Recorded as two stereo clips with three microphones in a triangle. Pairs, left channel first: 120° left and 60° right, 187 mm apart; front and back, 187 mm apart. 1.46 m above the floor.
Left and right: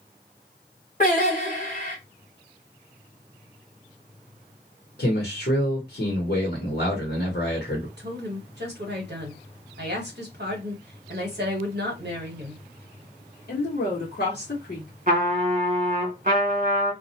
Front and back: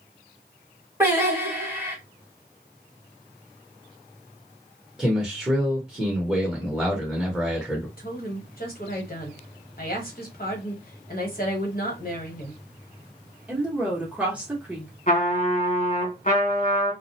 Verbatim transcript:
Came a shrill, keen wailing, louder than ever I had heard. I told him just what I had done. I asked his pardon, and I said I would not marry him. In the road across the creek,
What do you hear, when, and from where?
1.0 s singing: 110° left, 1.5 m
5.0 s a man speaking: 95° left, 1.0 m
8.0 s a woman speaking: 35° right, 1.0 m
13.5 s a woman speaking: 95° left, 0.9 m
15.1 s a trumpet: 35° right, 1.5 m